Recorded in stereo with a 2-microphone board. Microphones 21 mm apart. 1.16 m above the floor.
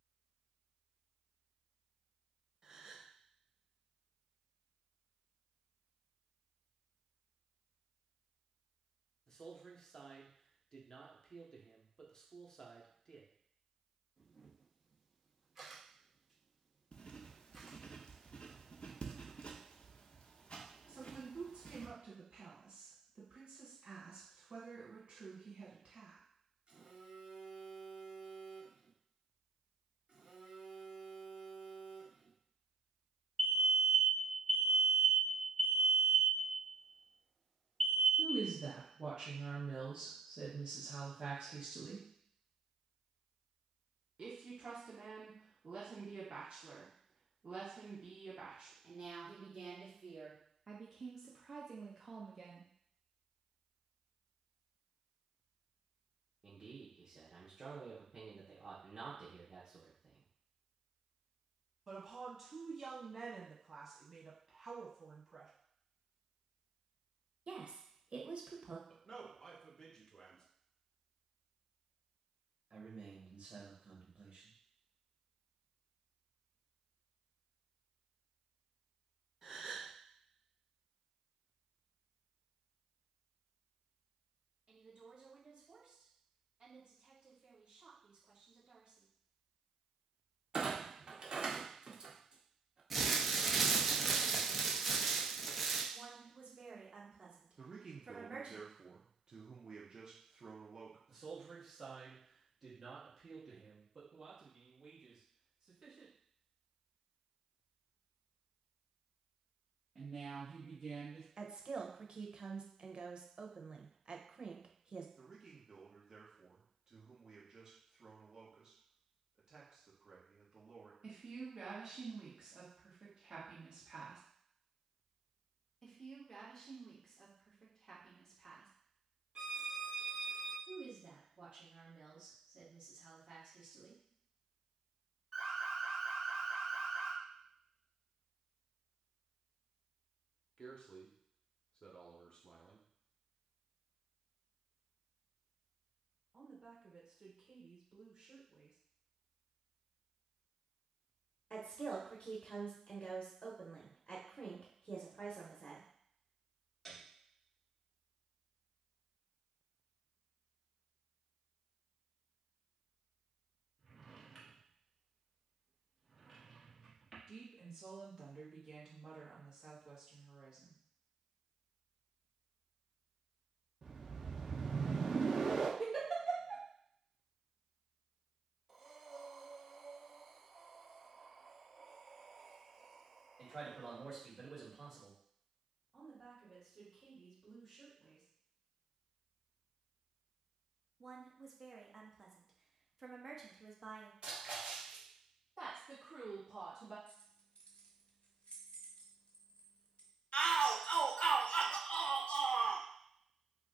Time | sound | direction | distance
2.6 | a gasp | 30° right (ahead or behind) | 0.5 m
9.3 | a man speaking | 35° left (ahead or behind) | 0.8 m
14.2 | a camera shutter | 15° right (ahead or behind) | 1.1 m
16.9 | writing | 60° left (ahead or behind) | 0.5 m
20.9 | a woman speaking | 65° right (ahead or behind) | 1.3 m
26.7 | a phone buzzing | 65° right (ahead or behind) | 1.4 m
33.4 | a fire alarm | 15° left (ahead or behind) | 0.9 m
38.2 | a woman speaking | 50° right (ahead or behind) | 0.8 m
44.2 | a woman speaking | 60° right (ahead or behind) | 0.8 m
48.8 | a woman speaking | 50° right (ahead or behind) | 1.5 m
50.7 | a woman speaking | 15° right (ahead or behind) | 0.5 m
56.4 | a man speaking | 40° right (ahead or behind) | 0.8 m
61.9 | a woman speaking | 10° right (ahead or behind) | 0.7 m
67.5 | a woman speaking | 65° right (ahead or behind) | 0.8 m
68.9 | a man speaking | 30° left (ahead or behind) | 0.9 m
72.7 | a man speaking | 80° right | 1.2 m
79.4 | a gasp | 25° right (ahead or behind) | 1.3 m
84.7 | a woman speaking | 55° right (ahead or behind) | 1.6 m
90.5 | a clunk | 45° right (ahead or behind) | 0.6 m
92.9 | crumpling | 5° right (ahead or behind) | 0.5 m
95.9 | a woman speaking | 70° right (ahead or behind) | 1.1 m
97.6 | a man speaking | 35° right (ahead or behind) | 0.6 m
101.1 | a man speaking | 10° right (ahead or behind) | 1.2 m
104.1 | a man speaking | 30° right (ahead or behind) | 1.2 m
110.0 | a woman speaking | 20° right (ahead or behind) | 0.9 m
111.4 | a woman speaking | 50° right (ahead or behind) | 0.6 m
115.2 | a man speaking | 30° right (ahead or behind) | 1.3 m
121.0 | a woman speaking | 40° right (ahead or behind) | 1.3 m
125.8 | a woman speaking | 15° left (ahead or behind) | 1.0 m
129.3 | a violin | 50° right (ahead or behind) | 0.7 m
130.7 | a woman speaking | 55° right (ahead or behind) | 1.6 m
135.3 | an alarm | 5° left (ahead or behind) | 1.9 m
140.6 | a man speaking | 45° left (ahead or behind) | 0.8 m
146.3 | a woman speaking | 45° right (ahead or behind) | 0.8 m
151.5 | a woman speaking | 80° left | 0.7 m
156.8 | a piano | 5° left (ahead or behind) | 1.4 m
163.8 | a drawer | 5° right (ahead or behind) | 1.0 m
167.3 | a woman speaking | 30° right (ahead or behind) | 1.4 m
173.8 | a whoosh | 40° right (ahead or behind) | 0.8 m
175.8 | a giggle | 20° right (ahead or behind) | 1.0 m
178.7 | breathing | 5° right (ahead or behind) | 0.6 m
183.4 | a man speaking | 10° right (ahead or behind) | 2 m
185.9 | a woman speaking | 5° left (ahead or behind) | 1.9 m
191.0 | a woman speaking | 10° right (ahead or behind) | 0.7 m
194.2 | a splash | 75° right (ahead or behind) | 1.3 m
195.6 | a woman speaking | 25° right (ahead or behind) | 1.7 m
197.1 | keys jangling | 65° left (ahead or behind) | 0.7 m
200.3 | a shout | 75° left (ahead or behind) | 0.6 m